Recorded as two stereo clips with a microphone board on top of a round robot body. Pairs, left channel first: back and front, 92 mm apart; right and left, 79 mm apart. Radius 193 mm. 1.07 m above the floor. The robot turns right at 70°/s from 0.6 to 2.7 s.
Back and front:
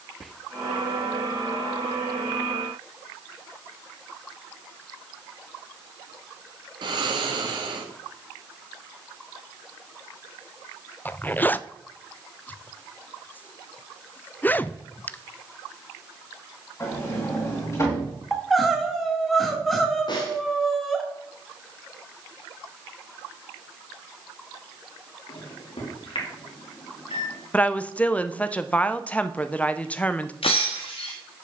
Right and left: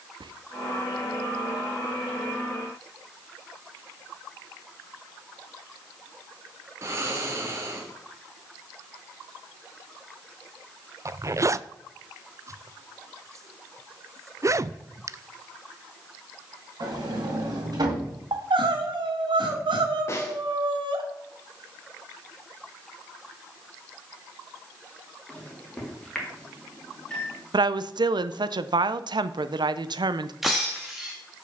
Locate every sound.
0.2 s whispering: 90° left, 0.5 m
6.8 s snoring: 35° left, 1.2 m
11.1 s a zipper: 115° left, 0.5 m
16.8 s a sliding door: 120° left, 2 m
18.3 s crying: 90° left, 1.1 m
20.1 s a snare drum: 145° right, 0.6 m
25.3 s a microwave: 170° right, 2.5 m
27.5 s a woman speaking: 105° left, 0.6 m
30.4 s breaking glass: 175° left, 0.6 m